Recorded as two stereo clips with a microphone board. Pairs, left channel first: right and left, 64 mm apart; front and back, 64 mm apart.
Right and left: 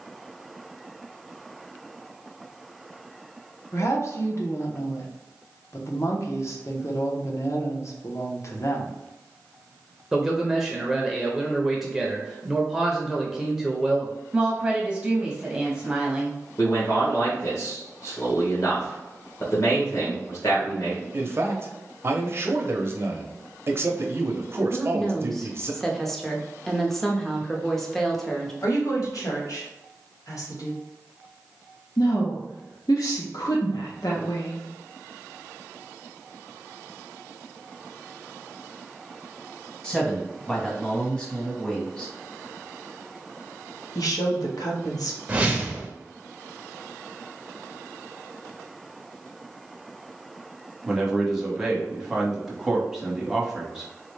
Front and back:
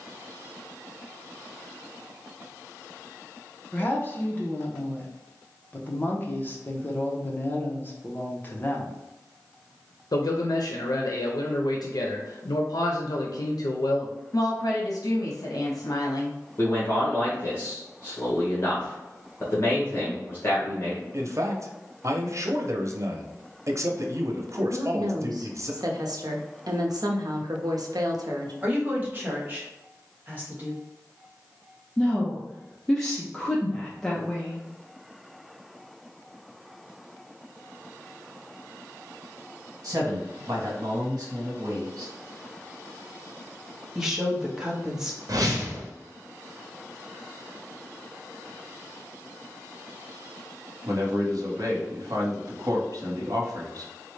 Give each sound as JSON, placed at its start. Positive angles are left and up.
{"t": 3.7, "sound": "a woman speaking", "azimuth_deg": -55, "distance_m": 0.7}
{"t": 10.1, "sound": "a man speaking", "azimuth_deg": 5, "distance_m": 0.5}
{"t": 14.3, "sound": "a woman speaking", "azimuth_deg": 15, "distance_m": 0.6}
{"t": 16.6, "sound": "a man speaking", "azimuth_deg": -50, "distance_m": 1.3}
{"t": 21.1, "sound": "a man speaking", "azimuth_deg": 140, "distance_m": 0.6}
{"t": 24.7, "sound": "a woman speaking", "azimuth_deg": -175, "distance_m": 0.7}
{"t": 28.6, "sound": "a woman speaking", "azimuth_deg": -120, "distance_m": 1.2}
{"t": 32.0, "sound": "a woman speaking", "azimuth_deg": -80, "distance_m": 0.6}
{"t": 39.8, "sound": "a man speaking", "azimuth_deg": -165, "distance_m": 1.3}
{"t": 44.0, "sound": "a woman speaking", "azimuth_deg": -100, "distance_m": 0.9}
{"t": 45.3, "sound": "a whoosh", "azimuth_deg": 160, "distance_m": 0.7}
{"t": 50.9, "sound": "a man speaking", "azimuth_deg": 175, "distance_m": 1.0}